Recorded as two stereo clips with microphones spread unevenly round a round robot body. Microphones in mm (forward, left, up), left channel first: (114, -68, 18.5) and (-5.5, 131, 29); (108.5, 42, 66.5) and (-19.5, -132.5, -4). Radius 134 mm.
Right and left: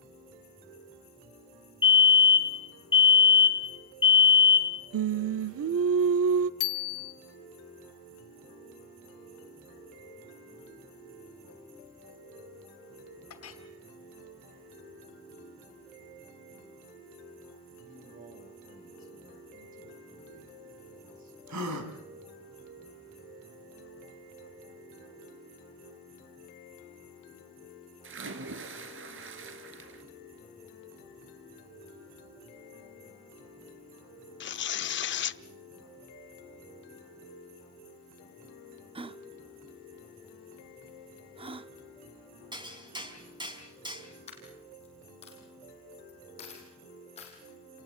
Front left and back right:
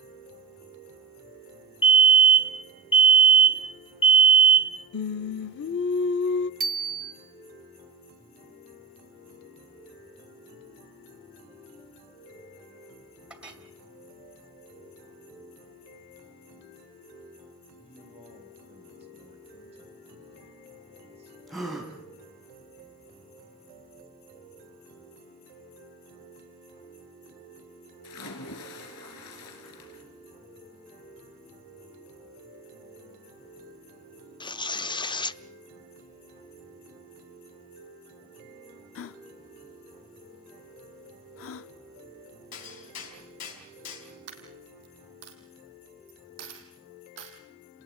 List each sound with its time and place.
1.8 s a fire alarm: 25° right, 1.7 m
4.9 s singing: 105° left, 0.6 m
6.6 s a bicycle bell: 90° right, 2 m
13.3 s a clink: 45° right, 3 m
17.8 s a man speaking: straight behind, 3 m
21.5 s a gasp: 145° left, 2.5 m
28.0 s a splash: 85° left, 2 m
34.4 s tearing paper: 25° right, 0.6 m
39.0 s a gasp: 60° left, 0.7 m
42.5 s hammering: 50° left, 4.5 m
44.3 s a dropped coin: 130° right, 3.5 m